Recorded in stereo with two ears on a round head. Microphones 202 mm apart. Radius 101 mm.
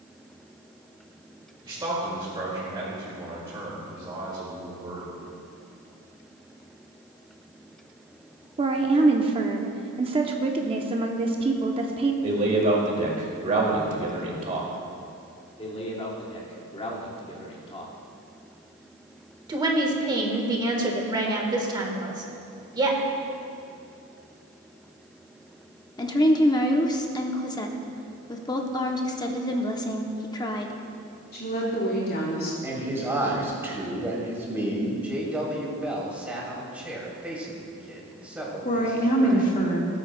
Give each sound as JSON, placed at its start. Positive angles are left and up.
{"t": 1.6, "sound": "a man speaking", "side_deg": -20, "distance_m": 1.9}
{"t": 8.6, "sound": "a woman speaking", "side_deg": -25, "distance_m": 0.7}
{"t": 12.2, "sound": "a man speaking", "side_deg": -35, "distance_m": 2.0}
{"t": 15.6, "sound": "a man speaking", "side_deg": 25, "distance_m": 1.6}
{"t": 19.5, "sound": "a woman speaking", "side_deg": -20, "distance_m": 1.4}
{"t": 26.0, "sound": "a woman speaking", "side_deg": 20, "distance_m": 0.8}
{"t": 31.3, "sound": "a woman speaking", "side_deg": 45, "distance_m": 3.5}
{"t": 32.6, "sound": "a man speaking", "side_deg": -10, "distance_m": 2.0}
{"t": 35.0, "sound": "a man speaking", "side_deg": -5, "distance_m": 2.5}
{"t": 38.6, "sound": "a woman speaking", "side_deg": 40, "distance_m": 1.5}